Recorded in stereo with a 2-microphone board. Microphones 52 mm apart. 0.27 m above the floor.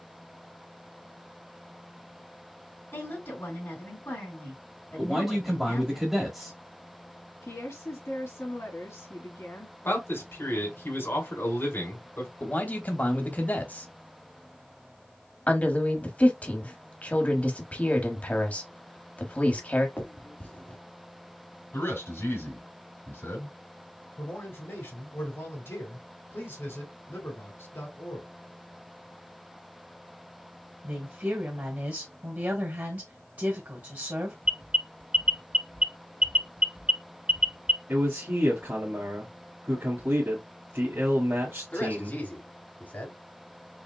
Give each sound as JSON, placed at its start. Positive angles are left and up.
{"t": 2.9, "sound": "a woman speaking", "side_deg": 50, "distance_m": 2.5}
{"t": 5.0, "sound": "a man speaking", "side_deg": -5, "distance_m": 1.5}
{"t": 7.4, "sound": "a woman speaking", "side_deg": 60, "distance_m": 2.5}
{"t": 9.8, "sound": "a man speaking", "side_deg": 50, "distance_m": 2.5}
{"t": 12.4, "sound": "a man speaking", "side_deg": 35, "distance_m": 1.1}
{"t": 15.5, "sound": "a woman speaking", "side_deg": 30, "distance_m": 1.2}
{"t": 20.0, "sound": "a finger snap", "side_deg": 40, "distance_m": 1.5}
{"t": 21.7, "sound": "a man speaking", "side_deg": 55, "distance_m": 3.0}
{"t": 24.2, "sound": "a man speaking", "side_deg": 55, "distance_m": 3.0}
{"t": 30.8, "sound": "a woman speaking", "side_deg": -35, "distance_m": 1.4}
{"t": 34.5, "sound": "an alarm", "side_deg": -25, "distance_m": 0.6}
{"t": 37.9, "sound": "a man speaking", "side_deg": -45, "distance_m": 1.4}
{"t": 41.7, "sound": "a man speaking", "side_deg": 40, "distance_m": 1.9}